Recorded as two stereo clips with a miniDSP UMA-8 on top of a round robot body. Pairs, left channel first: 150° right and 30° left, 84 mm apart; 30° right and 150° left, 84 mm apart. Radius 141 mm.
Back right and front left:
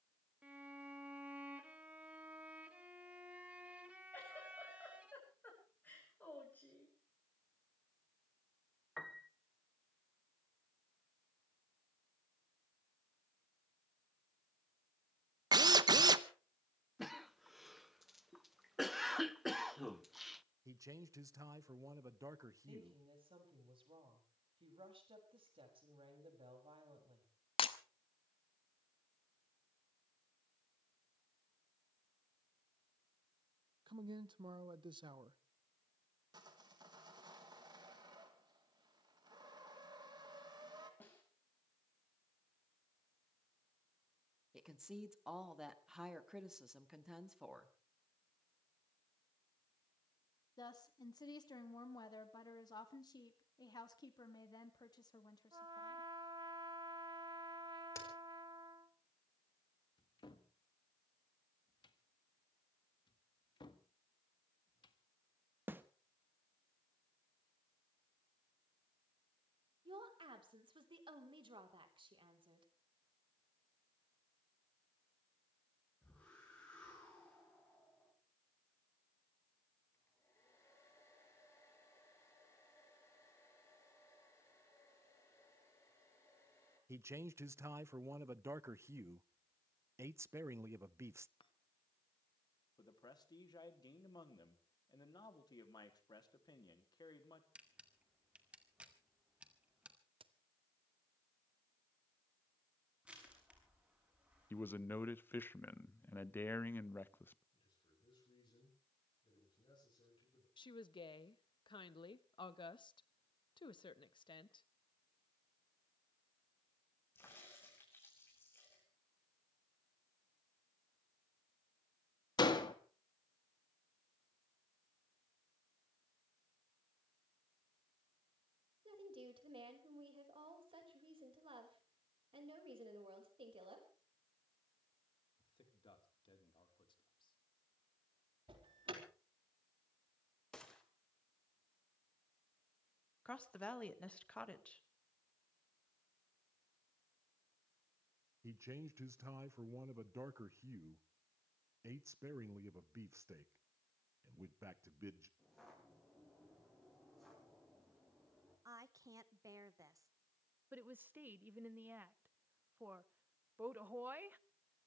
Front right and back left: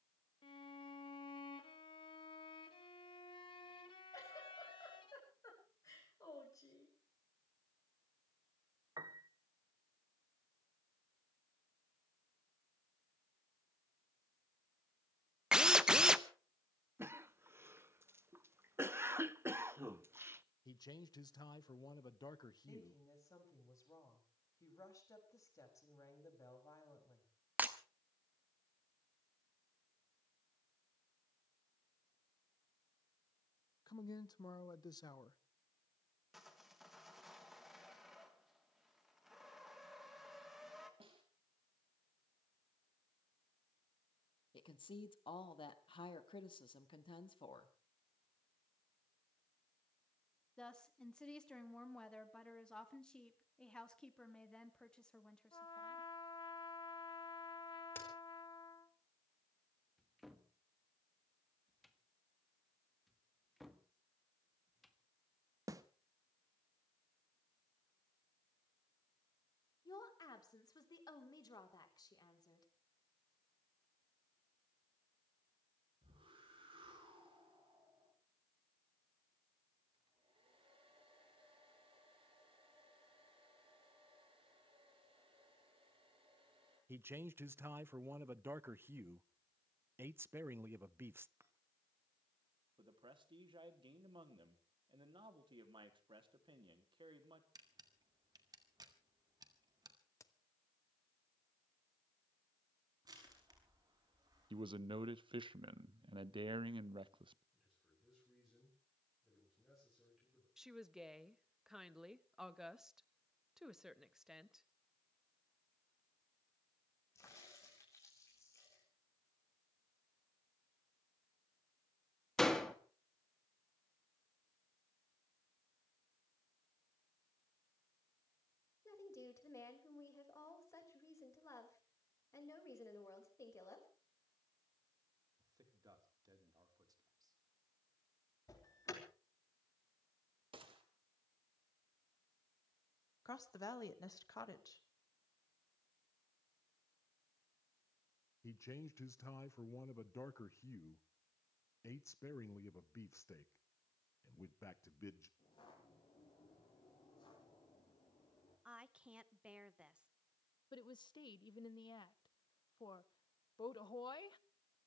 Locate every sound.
0.4 s a violin: 45° right, 2 m
4.1 s a giggle: 80° right, 9.5 m
9.0 s a piano: 120° left, 1.2 m
15.5 s a drill: 70° left, 0.9 m
17.0 s a cough: 115° left, 0.9 m
20.6 s a man speaking: 10° right, 1.3 m
22.7 s a woman speaking: 20° left, 6.5 m
27.6 s breaking glass: 140° right, 0.7 m
33.9 s a man speaking: 10° left, 0.6 m
36.3 s sawing: 65° left, 3 m
41.0 s a snare drum: 140° left, 5 m
44.5 s a woman speaking: 55° right, 1.7 m
50.6 s a woman speaking: 110° right, 2.5 m
55.5 s a trumpet: straight ahead, 1.2 m
58.0 s a crack: 95° right, 4 m
60.0 s a cupboard door: 120° right, 1.8 m
65.7 s a snare drum: 95° left, 0.9 m
69.8 s a woman speaking: 10° left, 3.5 m
76.0 s a whoosh: 135° left, 9 m
79.9 s a hair dryer: 150° left, 7 m
86.9 s a man speaking: 85° left, 0.6 m
91.4 s a chime: 150° right, 2.0 m
92.8 s a man speaking: 175° left, 2.5 m
97.5 s a camera shutter: 105° left, 2 m
100.2 s a crack: 25° left, 1.2 m
103.0 s crushing: 105° left, 6.5 m
104.5 s a man speaking: 145° left, 0.8 m
107.5 s a man speaking: 125° right, 9 m
110.6 s a woman speaking: 125° right, 1.2 m
117.2 s a crack: 85° right, 8 m
122.4 s a door slam: 115° right, 1.8 m
128.8 s a woman speaking: 25° left, 5 m
135.4 s a man speaking: 165° right, 3.5 m
138.5 s an alarm: 20° left, 4.5 m
140.5 s a gunshot: 130° left, 2 m
143.2 s a woman speaking: 75° right, 1.7 m
148.4 s a man speaking: straight ahead, 1.0 m
155.4 s footsteps: 60° right, 8.5 m
158.7 s a woman speaking: 75° left, 1.3 m
160.7 s a woman speaking: 35° right, 1.0 m